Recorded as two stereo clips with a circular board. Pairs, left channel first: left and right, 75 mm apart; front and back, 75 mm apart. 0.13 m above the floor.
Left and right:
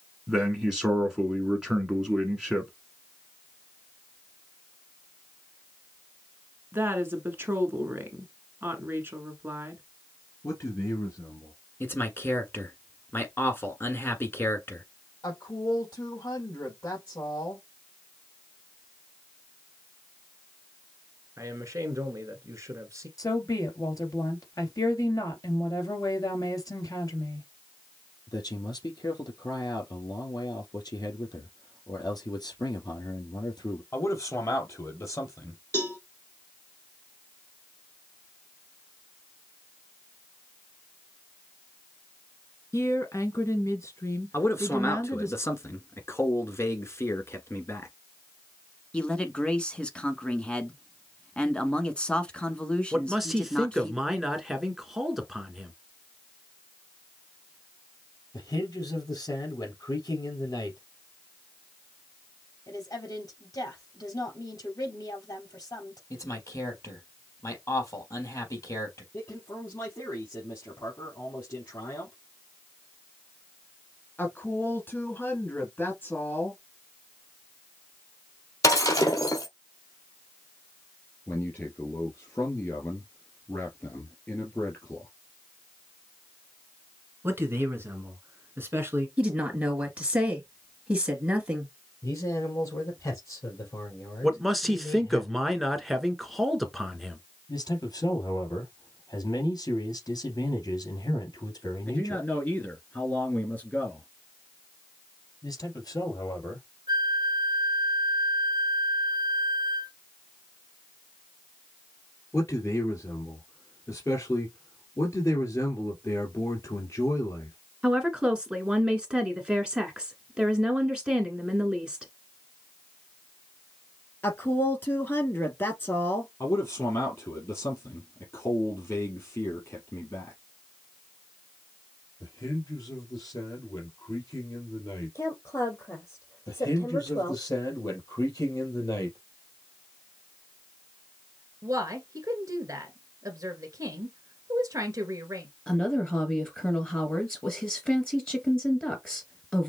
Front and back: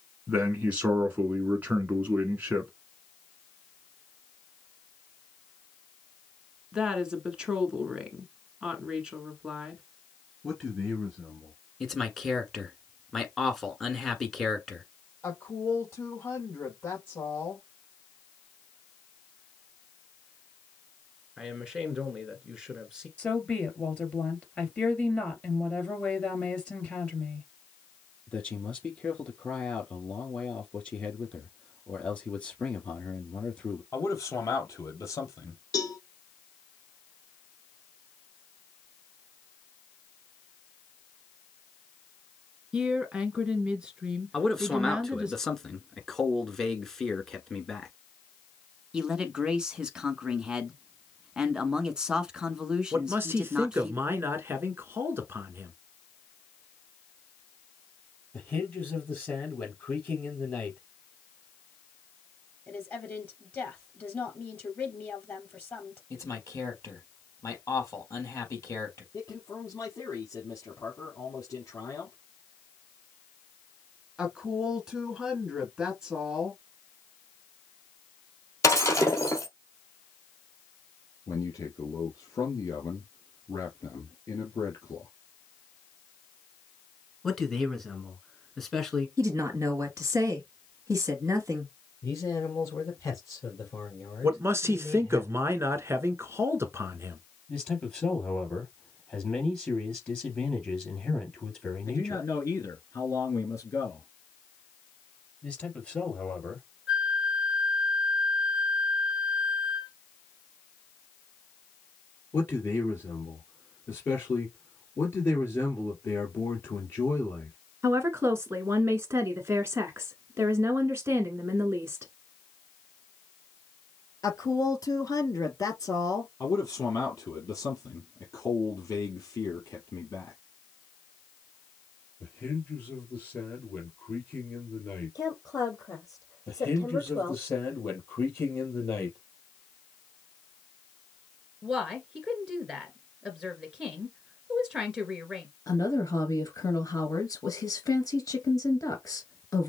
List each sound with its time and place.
0.3 s a man speaking: 160° right, 1.2 m
6.7 s a woman speaking: 115° right, 1.3 m
10.4 s a man speaking: 85° left, 2 m
11.8 s a man speaking: 85° left, 1.6 m
15.2 s a woman speaking: 60° left, 3.5 m
21.4 s a man speaking: 105° right, 1.6 m
23.2 s a woman speaking: 70° left, 2.5 m
28.3 s a man speaking: 70° left, 3 m
33.9 s a man speaking: 45° left, 2.5 m
35.7 s a cowbell: 35° left, 2.5 m
42.7 s a woman speaking: 105° left, 1.5 m
44.3 s a man speaking: 80° left, 1.4 m
48.9 s a man speaking: 125° left, 1.0 m
52.9 s a man speaking: 175° right, 1.2 m
58.3 s a man speaking: 65° left, 3 m
62.7 s a woman speaking: 60° left, 3 m
66.1 s a man speaking: 50° left, 4 m
69.1 s a man speaking: 45° left, 3 m
74.2 s a woman speaking: 105° left, 1.8 m
78.6 s breaking glass: 50° left, 2.5 m
81.3 s a man speaking: 30° left, 2.5 m
87.2 s a man speaking: 85° right, 1.7 m
89.2 s a woman speaking: 155° right, 2 m
92.0 s a man speaking: 50° left, 4 m
94.2 s a man speaking: straight behind, 1.2 m
97.5 s a man speaking: 70° left, 2.5 m
101.9 s a man speaking: 30° left, 2.5 m
105.4 s a man speaking: 70° left, 2 m
106.9 s a flute: 100° right, 0.6 m
112.3 s a man speaking: 50° left, 1.9 m
117.8 s a woman speaking: 160° right, 1.3 m
124.2 s a woman speaking: 35° left, 2.5 m
126.4 s a man speaking: 40° left, 3 m
132.2 s a man speaking: 65° left, 2.5 m
135.2 s a woman speaking: 40° left, 4 m
136.5 s a man speaking: 55° left, 3.5 m
141.6 s a woman speaking: 105° right, 1.7 m
145.7 s a woman speaking: 25° left, 1.7 m